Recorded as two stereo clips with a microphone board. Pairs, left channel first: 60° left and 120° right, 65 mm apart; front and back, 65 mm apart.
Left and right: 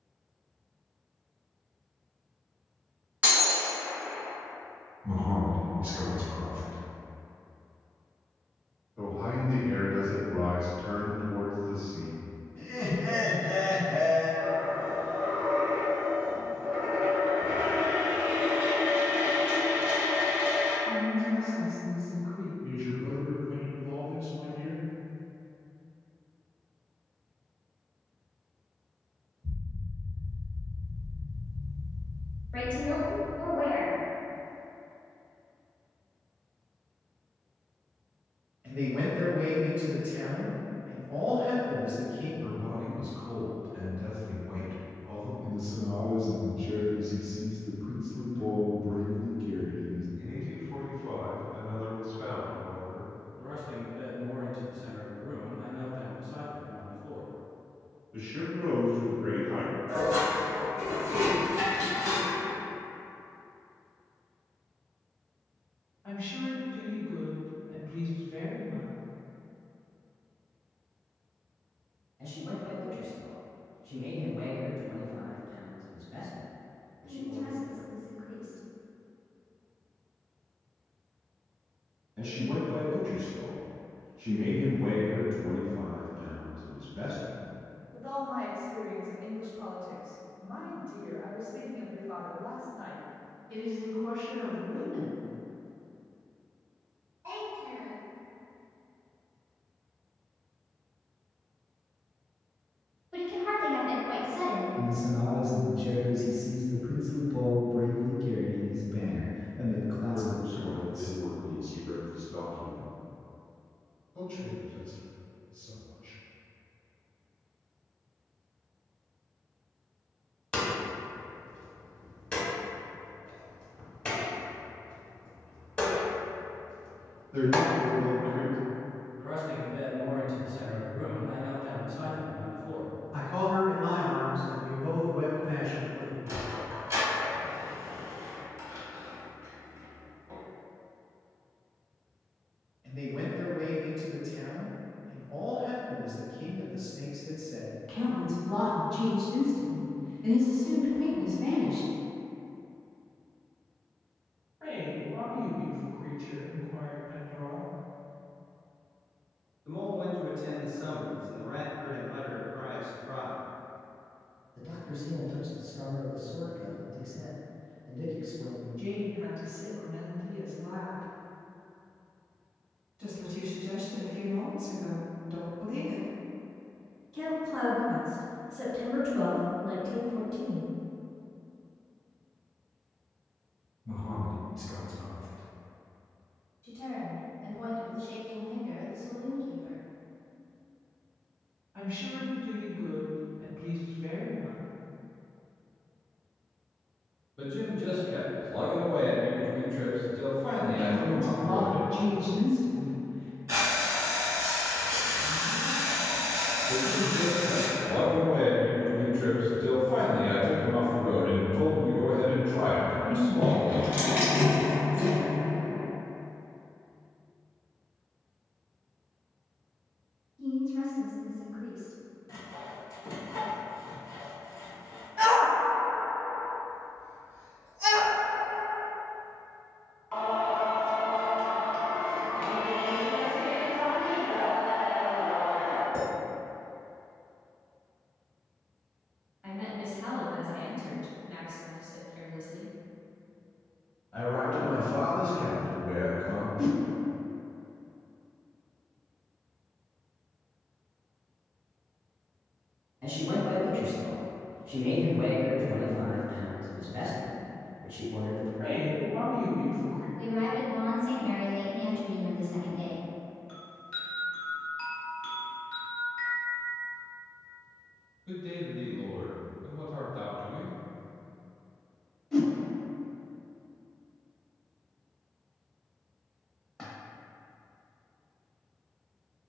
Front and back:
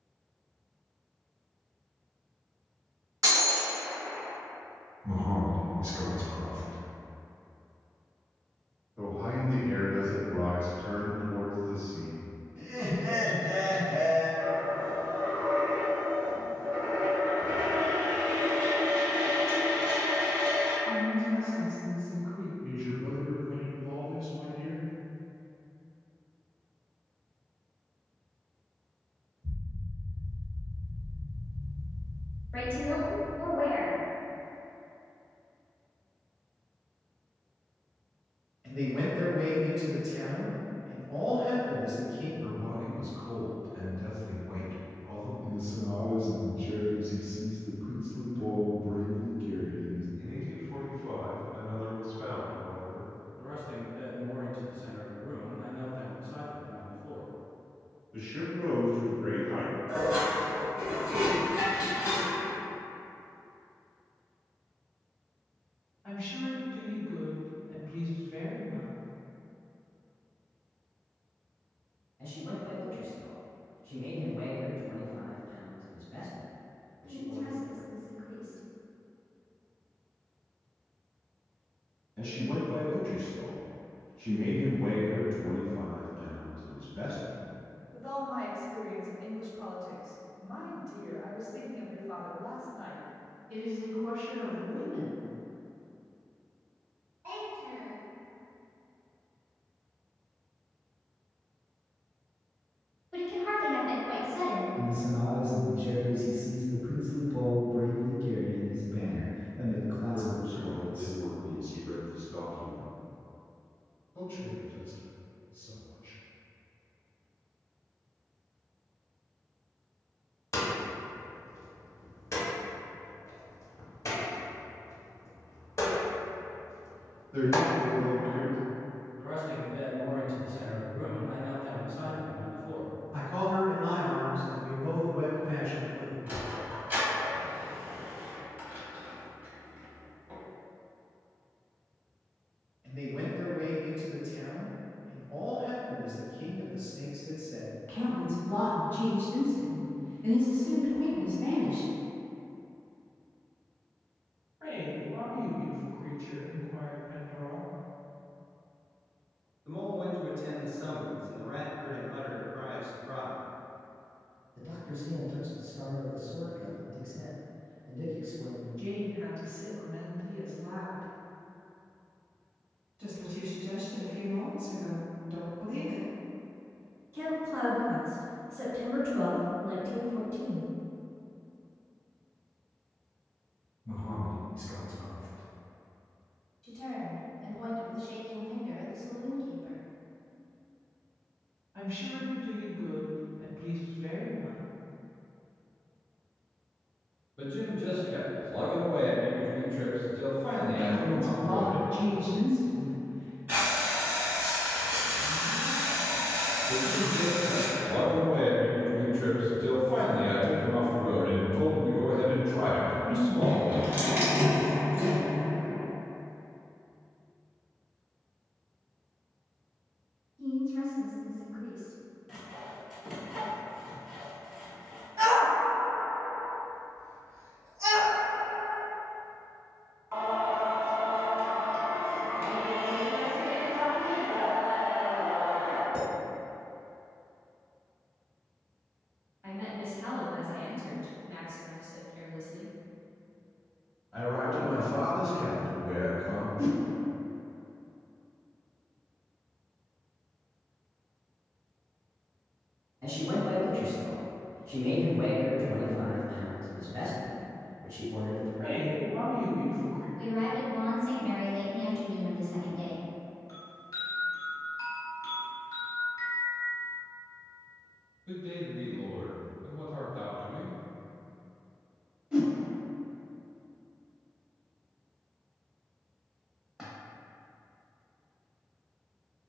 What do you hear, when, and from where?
3.2 s breaking glass: straight behind, 1.3 m
5.0 s a man speaking: 175° left, 1.8 m
9.0 s a man speaking: 160° left, 1.5 m
12.6 s laughter: 110° left, 1.8 m
14.4 s a dropped coin: 170° left, 1.5 m
20.9 s a woman speaking: 140° left, 1.8 m
22.6 s a man speaking: 95° left, 1.4 m
29.4 s an explosion: 160° right, 1.0 m
32.5 s a woman speaking: 40° left, 1.3 m
38.6 s a man speaking: 100° right, 0.9 m
42.4 s a man speaking: 175° left, 1.7 m
45.4 s a man speaking: 145° left, 1.3 m
50.2 s a man speaking: 150° left, 1.6 m
53.4 s a man speaking: 45° right, 1.3 m
58.1 s a man speaking: 115° right, 1.0 m
59.9 s dishes clattering: 115° right, 1.1 m
66.0 s a woman speaking: 65° left, 1.1 m
72.2 s a man speaking: 35° right, 1.2 m
77.0 s a woman speaking: 165° left, 1.7 m
82.2 s a man speaking: 60° right, 1.1 m
87.9 s a woman speaking: 95° right, 1.2 m
93.5 s a woman speaking: 135° left, 1.6 m
97.2 s a child speaking: 145° right, 1.2 m
103.1 s a woman speaking: 85° right, 0.9 m
104.8 s a man speaking: 150° left, 1.0 m
110.1 s a man speaking: 55° left, 1.0 m
114.2 s a man speaking: 10° left, 1.0 m
120.5 s hammering: 5° right, 0.7 m
127.3 s a man speaking: 150° right, 1.0 m
129.2 s a man speaking: 20° right, 1.5 m
133.1 s a man speaking: 150° left, 1.8 m
136.3 s a sliding door: 130° right, 0.6 m
142.8 s a man speaking: 140° left, 0.9 m
147.9 s a woman speaking: 15° right, 1.1 m
154.6 s a woman speaking: 165° left, 1.6 m
159.7 s a man speaking: 175° left, 1.4 m
164.6 s a man speaking: 140° left, 1.7 m
168.8 s a woman speaking: 175° left, 2.0 m
173.0 s a woman speaking: 145° right, 1.2 m
177.1 s a woman speaking: 145° left, 1.9 m
183.8 s a man speaking: 25° right, 1.1 m
186.6 s a woman speaking: 80° left, 1.1 m
191.7 s a woman speaking: 175° right, 1.9 m
197.4 s a man speaking: 15° left, 1.0 m
200.8 s a woman speaking: 140° left, 1.5 m
203.5 s breathing: 130° right, 0.8 m
206.7 s a man speaking: 95° left, 1.1 m
213.4 s dripping: 155° right, 0.9 m
220.4 s a woman speaking: 165° right, 1.1 m
222.3 s sawing: 95° left, 0.7 m
225.2 s a shout: 165° right, 1.7 m
230.1 s singing: 130° left, 0.6 m
235.9 s a clink: 115° right, 0.7 m
239.4 s a woman speaking: 175° right, 1.2 m
244.1 s a man speaking: 90° left, 1.2 m
246.6 s a whoosh: 165° left, 0.6 m
253.0 s a man speaking: 175° left, 1.7 m
258.6 s a woman speaking: 105° left, 1.6 m
260.2 s a woman speaking: 75° left, 1.1 m
263.5 s a chime: 10° right, 0.8 m
268.3 s a man speaking: 155° left, 1.0 m
272.3 s a whoosh: 130° left, 0.5 m
276.8 s a splash: 115° left, 0.6 m